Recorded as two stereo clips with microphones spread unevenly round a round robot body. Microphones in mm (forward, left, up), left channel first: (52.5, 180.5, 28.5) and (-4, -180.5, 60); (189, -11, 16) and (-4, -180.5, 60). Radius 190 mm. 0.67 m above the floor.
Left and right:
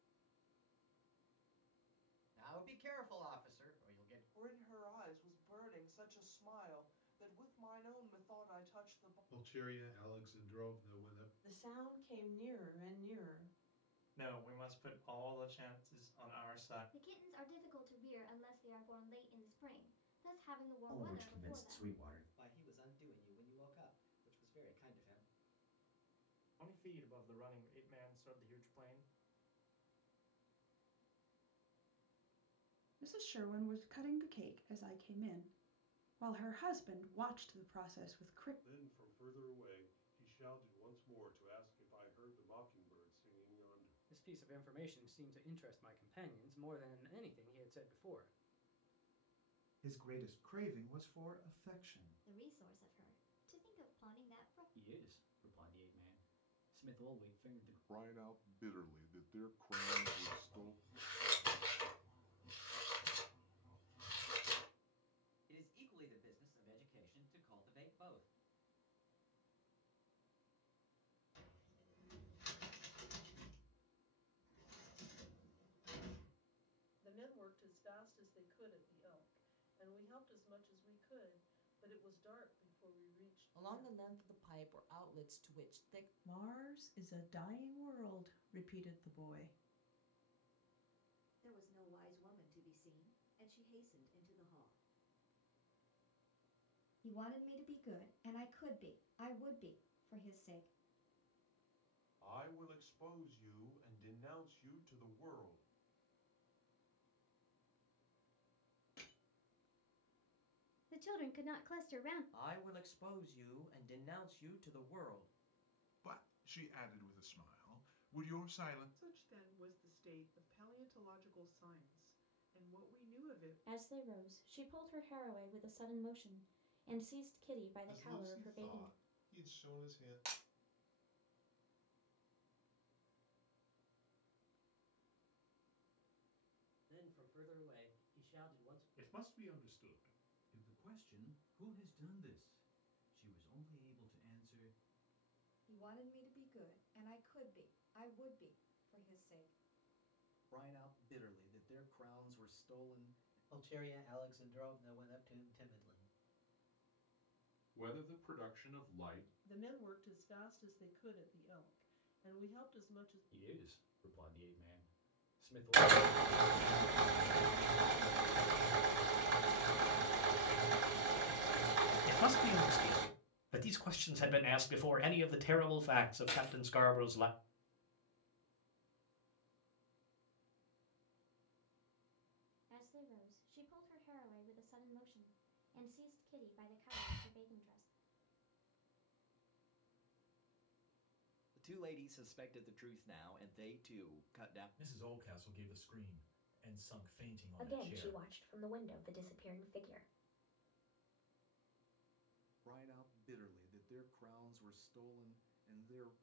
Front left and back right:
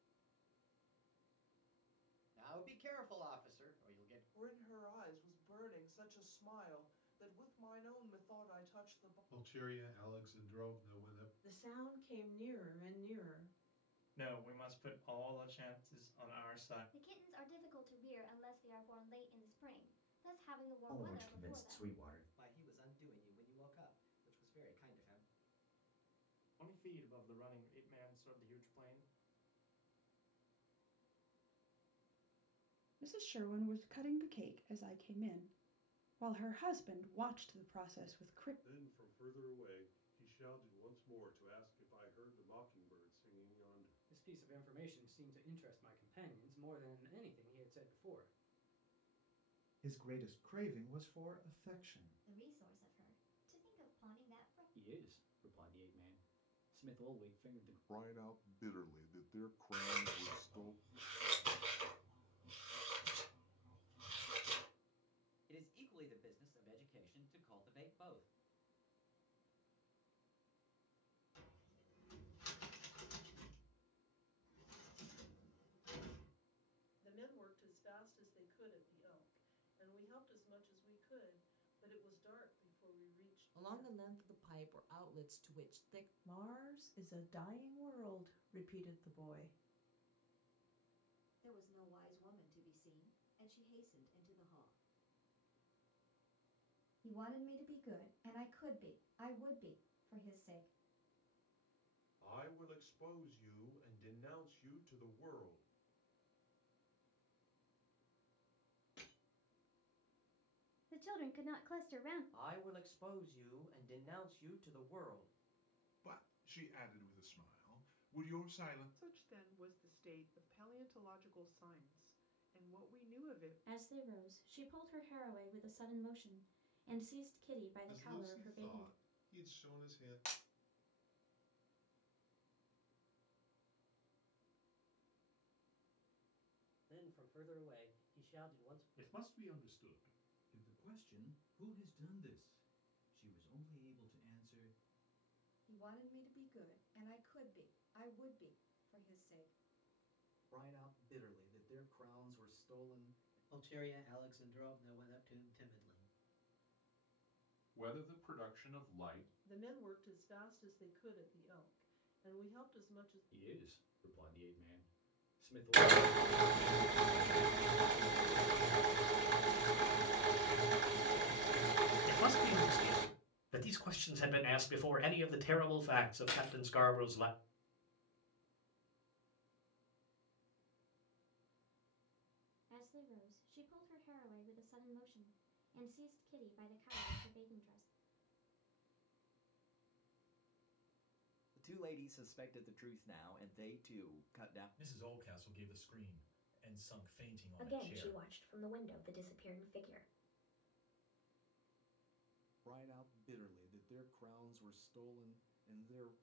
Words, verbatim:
Now be careful, officer, or you'll get... For in her eyes was burning such a smile, that with mine own methought I touched the... Pulcheria, Alexandrovna went up. The sound came nearer and nearer. No, we must put all the chances on our side. The kittens are difficult to rear unless they are born late in the spring, thus having the warm weather before them. Convinced Sweetwater. Why, he was undoing you when you woke up, which was very kind of him. twenty feet above the running eight-man started the huge plane. Missus Sherwin was cutting the cake as I came in, while her husband watched the process with crit. Then from further away, he shouted once more to ask if I heard the mockingbird singing yonder. This piece of information seemed to interest my companions more than anything he had said before. His greatest craving was for affection. The resource of her. To think of pawning that for... He is, replied the ape-man. Smith Oldwig fingered the... cried out bitterly that their crowns were stole... It is equally the business of education to cultivate both. The men worked as fast as they could at the elk, and we helped as much as we could, but it was dark before we reached... Along the length of the pipe were outlets to which thick... Mars is a dying world, repeated the boy. There was no wise woman to be seen, and she hastened into the hall. He wanted me to be good, and I could be, I would be, for his sake. I will expose you and denounce you to the world. The children could not cluster round. I will expose you and denounce you to the world. But, she added with a smile, would your silence... Such then was the state of paleontological science, and what we knew of it... As they rose, she pulled her hair away with a sudden motion, and seized Kitty by the As collar Lucy of her bathing. He had shown his hand. Then, from further away, he shouted once. It must be understood. If the question, who has done this, she was only able to answer, he wanted me to be good, and I could be, I would be, for his sake. Cried out bitterly that their crowns were stolen. Pulcheria Alexandrovna went up to him timidly. Whether the production of light... The men worked as fast as they could at the elk, and we helped as much as... He is, replied the ape-man. Smith... It must be understood that these questions had been asked before any of the terrible facts of Captain Scarborough's life. As they rose, she pulled her hair away with a sudden motion, and seized Kitty by the collar of her bathing dress. The two ladies suspected the truth now, and they, too, cut down... Missus Oldcastle gave a scream, and sunk fainting on a chair. Again she watched from the window the disappearing figure. Cried out bitterly that their crowns were stolen, and their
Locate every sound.
2.4 s a man speaking: 75° right, 1.4 m
4.3 s a woman speaking: 15° left, 2.5 m
9.3 s a man speaking: 35° left, 2.5 m
11.4 s a woman speaking: 10° left, 2.5 m
14.2 s a man speaking: 5° left, 1.6 m
16.9 s a woman speaking: 35° left, 1.8 m
20.9 s a man speaking: 25° right, 1.7 m
22.4 s a man speaking: 40° left, 2.5 m
26.6 s a man speaking: 5° right, 2 m
33.0 s a woman speaking: 90° right, 0.7 m
38.6 s a man speaking: 15° left, 3 m
44.1 s a man speaking: 165° left, 0.6 m
49.8 s a man speaking: 85° right, 0.9 m
52.3 s a woman speaking: 150° left, 0.8 m
54.8 s a man speaking: 140° right, 1.1 m
57.9 s a man speaking: 10° right, 0.5 m
59.7 s scissors: 165° left, 0.9 m
65.5 s a man speaking: 40° right, 1.3 m
71.3 s a cupboard door: 20° left, 1.7 m
77.0 s a woman speaking: 5° right, 2.5 m
83.5 s a woman speaking: 115° right, 0.8 m
86.2 s a woman speaking: 95° left, 0.8 m
91.4 s a woman speaking: 25° left, 3 m
97.0 s a woman speaking: 130° left, 0.9 m
102.2 s a man speaking: 10° left, 3 m
109.0 s crushing: 25° left, 1.3 m
110.9 s a woman speaking: 90° left, 0.5 m
112.3 s a man speaking: 105° left, 0.7 m
116.0 s a man speaking: 70° left, 0.7 m
119.0 s a woman speaking: 45° right, 1.3 m
123.7 s a woman speaking: 175° right, 0.7 m
127.9 s a man speaking: 35° left, 3 m
130.2 s breaking glass: 25° right, 1.4 m
136.9 s a man speaking: 20° right, 1.6 m
139.0 s a man speaking: 5° left, 1.2 m
140.5 s a man speaking: 10° right, 2.5 m
145.7 s a woman speaking: 20° left, 1.2 m
150.5 s a man speaking: 135° left, 0.7 m
153.5 s a man speaking: 5° left, 3 m
157.8 s a man speaking: 35° left, 2.5 m
159.4 s a woman speaking: 115° left, 0.8 m
163.3 s a man speaking: 5° left, 2.5 m
165.7 s a drill: 85° right, 1.3 m
172.1 s a man speaking: 45° left, 1.0 m
176.3 s keys jangling: 10° left, 0.9 m
182.7 s a woman speaking: 110° right, 0.7 m
186.9 s breathing: straight ahead, 2 m
191.6 s a man speaking: straight ahead, 0.6 m
194.8 s a man speaking: 10° right, 2 m
197.6 s a woman speaking: straight ahead, 2.5 m
202.7 s a man speaking: 80° right, 0.5 m